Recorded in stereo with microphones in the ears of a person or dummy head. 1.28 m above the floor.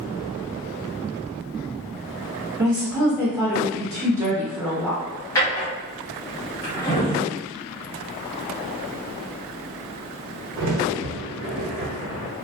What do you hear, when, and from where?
2.6 s a woman speaking: 15° right (ahead or behind), 1.4 m
5.3 s a drawer: 15° left (ahead or behind), 1.0 m
10.6 s a crack: 55° right (ahead or behind), 0.8 m